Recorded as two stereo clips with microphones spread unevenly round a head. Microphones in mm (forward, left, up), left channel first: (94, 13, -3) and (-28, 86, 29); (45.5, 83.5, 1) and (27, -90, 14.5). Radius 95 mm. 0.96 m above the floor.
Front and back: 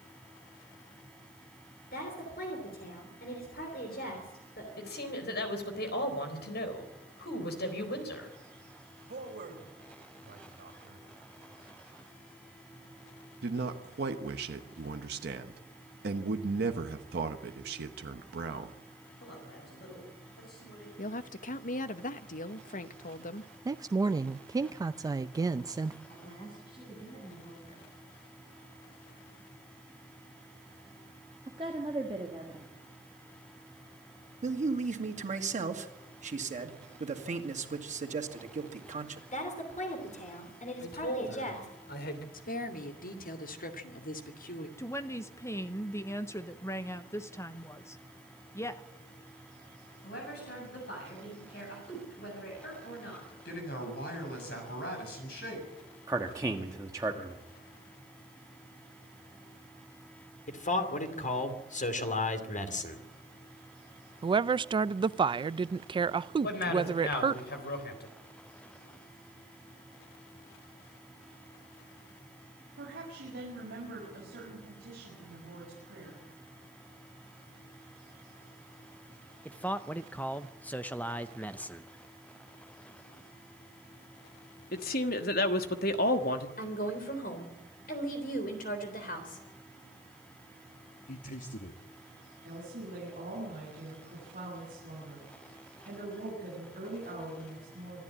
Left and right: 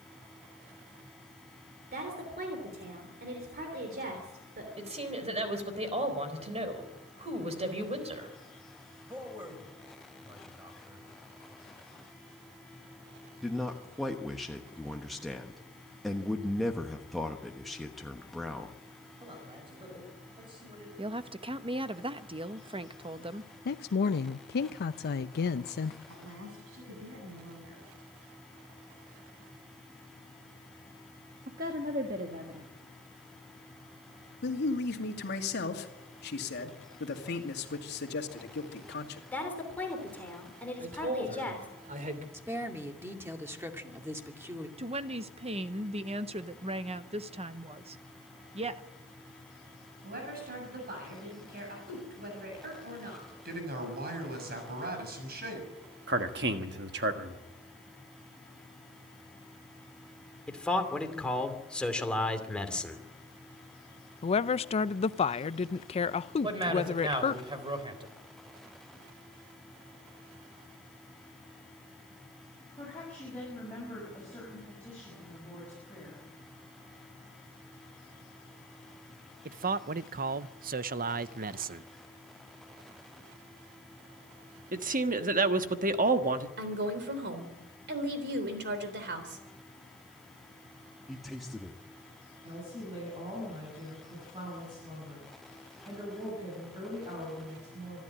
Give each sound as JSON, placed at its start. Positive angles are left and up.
{"t": 1.9, "sound": "a woman speaking", "azimuth_deg": -65, "distance_m": 3.5}
{"t": 4.8, "sound": "a woman speaking", "azimuth_deg": -40, "distance_m": 4.0}
{"t": 9.1, "sound": "a man speaking", "azimuth_deg": -175, "distance_m": 4.0}
{"t": 13.4, "sound": "a man speaking", "azimuth_deg": 170, "distance_m": 1.1}
{"t": 19.2, "sound": "a man speaking", "azimuth_deg": -35, "distance_m": 6.5}
{"t": 21.0, "sound": "a woman speaking", "azimuth_deg": -35, "distance_m": 0.9}
{"t": 23.6, "sound": "a woman speaking", "azimuth_deg": 80, "distance_m": 0.6}
{"t": 26.1, "sound": "a woman speaking", "azimuth_deg": -100, "distance_m": 9.0}
{"t": 31.5, "sound": "a woman speaking", "azimuth_deg": -145, "distance_m": 1.6}
{"t": 34.4, "sound": "a man speaking", "azimuth_deg": 110, "distance_m": 2.5}
{"t": 39.3, "sound": "a woman speaking", "azimuth_deg": 5, "distance_m": 3.5}
{"t": 40.8, "sound": "a man speaking", "azimuth_deg": -50, "distance_m": 3.0}
{"t": 42.3, "sound": "a woman speaking", "azimuth_deg": -20, "distance_m": 2.5}
{"t": 44.8, "sound": "a woman speaking", "azimuth_deg": -65, "distance_m": 0.9}
{"t": 50.0, "sound": "a woman speaking", "azimuth_deg": -60, "distance_m": 8.0}
{"t": 53.5, "sound": "a man speaking", "azimuth_deg": -65, "distance_m": 6.5}
{"t": 56.1, "sound": "a man speaking", "azimuth_deg": -135, "distance_m": 1.6}
{"t": 60.5, "sound": "a man speaking", "azimuth_deg": 0, "distance_m": 2.5}
{"t": 64.2, "sound": "a woman speaking", "azimuth_deg": 95, "distance_m": 0.5}
{"t": 66.4, "sound": "a man speaking", "azimuth_deg": -35, "distance_m": 4.0}
{"t": 72.8, "sound": "a woman speaking", "azimuth_deg": 165, "distance_m": 6.5}
{"t": 79.5, "sound": "a man speaking", "azimuth_deg": -95, "distance_m": 0.6}
{"t": 84.7, "sound": "a woman speaking", "azimuth_deg": -55, "distance_m": 1.4}
{"t": 86.6, "sound": "a woman speaking", "azimuth_deg": -75, "distance_m": 3.5}
{"t": 91.1, "sound": "a man speaking", "azimuth_deg": -5, "distance_m": 1.3}
{"t": 92.5, "sound": "a woman speaking", "azimuth_deg": -165, "distance_m": 7.0}